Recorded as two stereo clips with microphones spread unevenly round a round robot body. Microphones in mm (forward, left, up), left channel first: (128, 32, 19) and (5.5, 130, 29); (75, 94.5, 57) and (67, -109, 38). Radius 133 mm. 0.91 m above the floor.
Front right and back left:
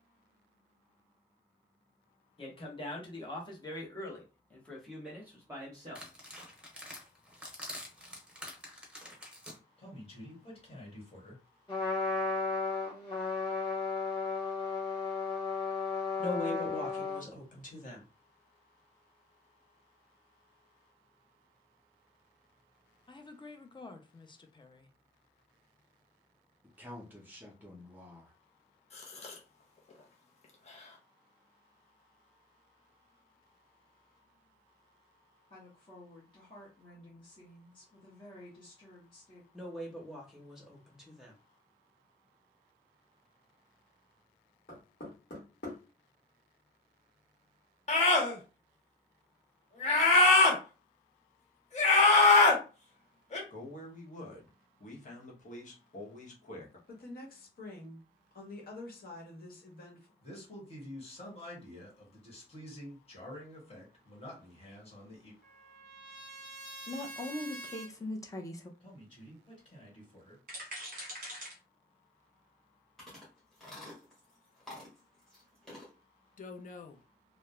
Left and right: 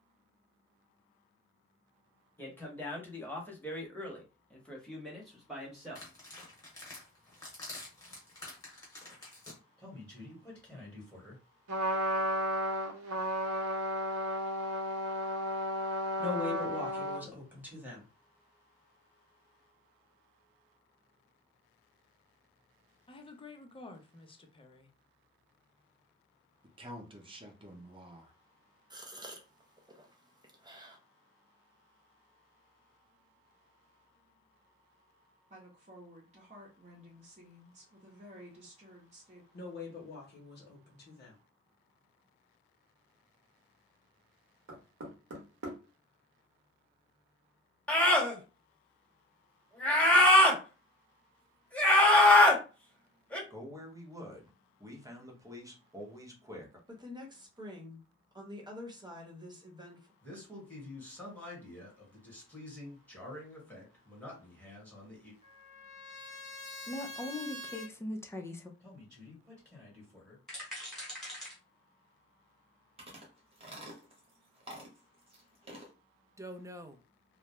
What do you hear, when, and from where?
2.4 s a man speaking: 5° left, 1.5 m; by 6.1 s 170° right, 1.0 m
6.0 s tearing paper: 85° left, 0.7 m
9.8 s a man speaking: straight ahead, 1.5 m
11.7 s a trumpet: 115° right, 0.5 m
16.2 s a woman speaking: 15° right, 1.4 m
23.1 s a woman speaking: 20° left, 0.7 m
26.6 s a man speaking: 140° right, 0.5 m
28.9 s a gasp: 35° right, 0.7 m
35.5 s a woman speaking: 75° right, 0.8 m
39.5 s a woman speaking: 55° left, 0.8 m
44.7 s knocking: 75° right, 1.0 m
47.9 s a scream: 5° left, 1.4 m
53.5 s a man speaking: 25° right, 1.0 m
56.9 s a woman speaking: 25° right, 1.1 m
60.2 s a man speaking: 5° left, 1.7 m
65.4 s a trumpet: 30° right, 1.0 m
66.9 s a woman speaking: 10° left, 0.6 m
68.8 s a man speaking: 5° left, 1.6 m
70.5 s a rattle: straight behind, 0.9 m
73.0 s chewing: 120° right, 1.0 m
76.4 s a woman speaking: 20° right, 0.5 m